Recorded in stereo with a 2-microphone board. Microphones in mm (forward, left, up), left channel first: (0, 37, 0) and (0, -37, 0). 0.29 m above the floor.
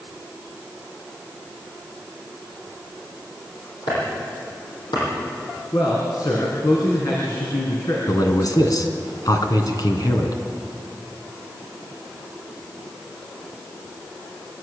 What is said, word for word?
Well, sir, go to the hatches to do the trick. The letter was this, Acme to King Herod.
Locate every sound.
3.9 s chopping: 75° left (ahead or behind), 9.5 m
5.7 s a man speaking: 55° left (ahead or behind), 3.5 m
8.1 s a man speaking: 55° left (ahead or behind), 2.5 m